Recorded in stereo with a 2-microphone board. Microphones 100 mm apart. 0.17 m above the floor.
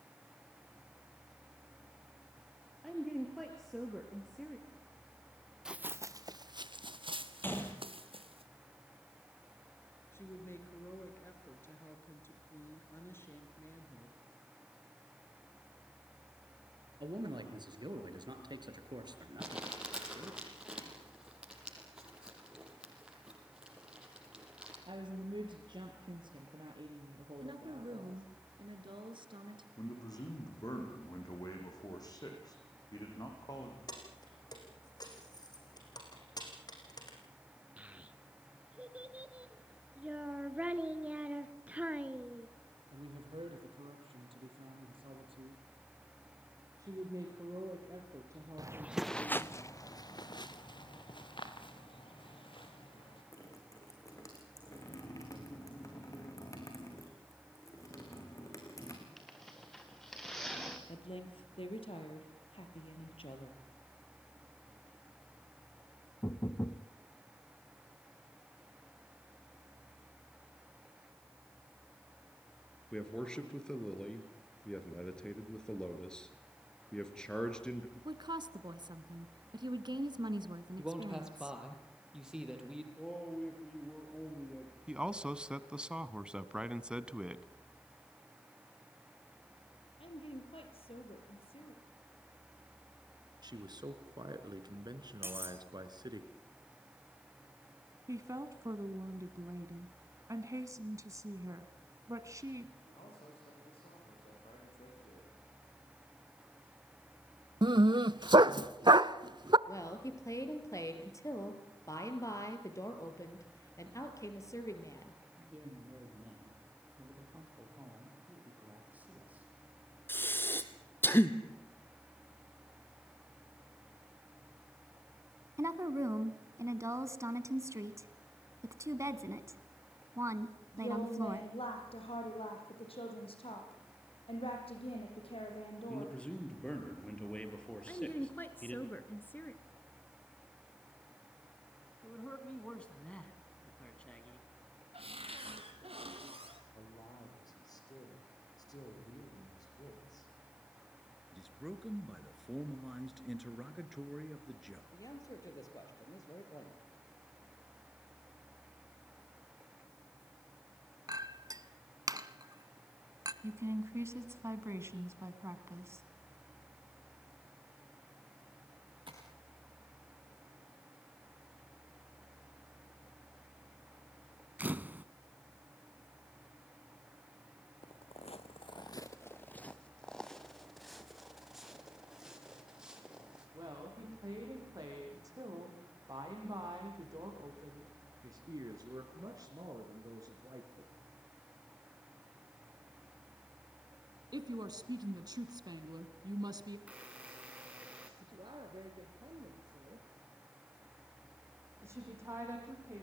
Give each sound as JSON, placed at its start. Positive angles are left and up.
{"t": 2.8, "sound": "a woman speaking", "side_deg": 0, "distance_m": 3.0}
{"t": 5.7, "sound": "running footsteps", "side_deg": -5, "distance_m": 0.9}
{"t": 7.4, "sound": "a gunshot", "side_deg": 20, "distance_m": 3.5}
{"t": 10.1, "sound": "a woman speaking", "side_deg": 25, "distance_m": 3.0}
{"t": 17.0, "sound": "a man speaking", "side_deg": -50, "distance_m": 3.5}
{"t": 19.4, "sound": "crumpling", "side_deg": -10, "distance_m": 6.0}
{"t": 24.9, "sound": "a woman speaking", "side_deg": -55, "distance_m": 3.5}
{"t": 27.4, "sound": "a woman speaking", "side_deg": -55, "distance_m": 3.0}
{"t": 29.8, "sound": "a man speaking", "side_deg": 40, "distance_m": 7.5}
{"t": 33.9, "sound": "keys jangling", "side_deg": 40, "distance_m": 6.5}
{"t": 37.8, "sound": "a child speaking", "side_deg": -15, "distance_m": 1.4}
{"t": 42.9, "sound": "a man speaking", "side_deg": -65, "distance_m": 5.5}
{"t": 46.8, "sound": "a woman speaking", "side_deg": -35, "distance_m": 3.5}
{"t": 48.6, "sound": "footsteps", "side_deg": -40, "distance_m": 1.0}
{"t": 53.3, "sound": "dripping", "side_deg": 35, "distance_m": 5.0}
{"t": 59.2, "sound": "tearing paper", "side_deg": 5, "distance_m": 3.5}
{"t": 60.9, "sound": "a woman speaking", "side_deg": 65, "distance_m": 4.5}
{"t": 66.2, "sound": "knocking", "side_deg": 30, "distance_m": 0.8}
{"t": 72.9, "sound": "a man speaking", "side_deg": 10, "distance_m": 3.5}
{"t": 78.0, "sound": "a woman speaking", "side_deg": -50, "distance_m": 1.8}
{"t": 80.8, "sound": "a man speaking", "side_deg": -5, "distance_m": 5.5}
{"t": 83.0, "sound": "a man speaking", "side_deg": 5, "distance_m": 4.0}
{"t": 84.9, "sound": "a man speaking", "side_deg": -10, "distance_m": 1.1}
{"t": 90.0, "sound": "a woman speaking", "side_deg": 70, "distance_m": 4.5}
{"t": 93.4, "sound": "a man speaking", "side_deg": -45, "distance_m": 2.5}
{"t": 95.2, "sound": "cutlery clinking", "side_deg": -20, "distance_m": 2.5}
{"t": 98.1, "sound": "a woman speaking", "side_deg": -35, "distance_m": 1.2}
{"t": 102.8, "sound": "a man speaking", "side_deg": 75, "distance_m": 10.0}
{"t": 107.6, "sound": "a dog barking", "side_deg": -50, "distance_m": 0.6}
{"t": 109.7, "sound": "a woman speaking", "side_deg": 30, "distance_m": 4.0}
{"t": 115.4, "sound": "a man speaking", "side_deg": -15, "distance_m": 7.0}
{"t": 120.1, "sound": "breathing", "side_deg": 20, "distance_m": 1.6}
{"t": 125.6, "sound": "a woman speaking", "side_deg": -30, "distance_m": 1.3}
{"t": 130.7, "sound": "a woman speaking", "side_deg": 70, "distance_m": 7.5}
{"t": 135.9, "sound": "a man speaking", "side_deg": 10, "distance_m": 4.5}
{"t": 137.9, "sound": "a woman speaking", "side_deg": 20, "distance_m": 2.5}
{"t": 142.0, "sound": "a man speaking", "side_deg": 10, "distance_m": 1.8}
{"t": 144.9, "sound": "a cupboard door", "side_deg": -80, "distance_m": 3.5}
{"t": 146.7, "sound": "a man speaking", "side_deg": 40, "distance_m": 7.0}
{"t": 151.3, "sound": "a man speaking", "side_deg": 0, "distance_m": 2.0}
{"t": 154.9, "sound": "a man speaking", "side_deg": 35, "distance_m": 4.0}
{"t": 161.1, "sound": "a clink", "side_deg": -40, "distance_m": 1.1}
{"t": 163.4, "sound": "a woman speaking", "side_deg": -25, "distance_m": 1.7}
{"t": 169.1, "sound": "tapping", "side_deg": -55, "distance_m": 9.5}
{"t": 174.6, "sound": "a camera shutter", "side_deg": -20, "distance_m": 0.5}
{"t": 177.8, "sound": "footsteps", "side_deg": 65, "distance_m": 1.2}
{"t": 183.5, "sound": "a woman speaking", "side_deg": -35, "distance_m": 8.5}
{"t": 188.2, "sound": "a man speaking", "side_deg": -40, "distance_m": 3.0}
{"t": 194.3, "sound": "a woman speaking", "side_deg": -45, "distance_m": 1.7}
{"t": 196.9, "sound": "a buzzer", "side_deg": -15, "distance_m": 3.5}
{"t": 198.2, "sound": "a woman speaking", "side_deg": -50, "distance_m": 3.0}
{"t": 201.8, "sound": "a woman speaking", "side_deg": -25, "distance_m": 8.5}